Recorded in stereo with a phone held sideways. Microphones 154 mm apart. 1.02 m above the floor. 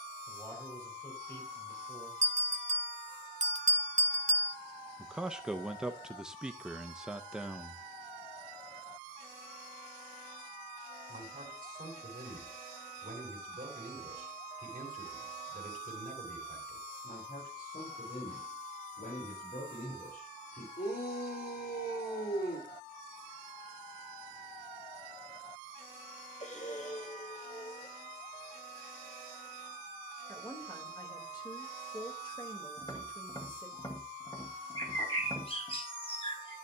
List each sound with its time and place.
0.3 s a man speaking: 15° left (ahead or behind), 3.5 m
2.2 s a bell: 50° right (ahead or behind), 0.7 m
5.0 s a man speaking: 5° right (ahead or behind), 0.6 m
11.1 s a man speaking: 75° right (ahead or behind), 3 m
17.0 s a man speaking: 80° left, 5 m
20.8 s a shout: 80° left, 2.5 m
26.4 s breathing: 50° left (ahead or behind), 1.3 m
30.3 s a woman speaking: 30° left (ahead or behind), 1.8 m
32.8 s tapping: 25° left (ahead or behind), 2 m
34.8 s a bird: 35° left (ahead or behind), 4 m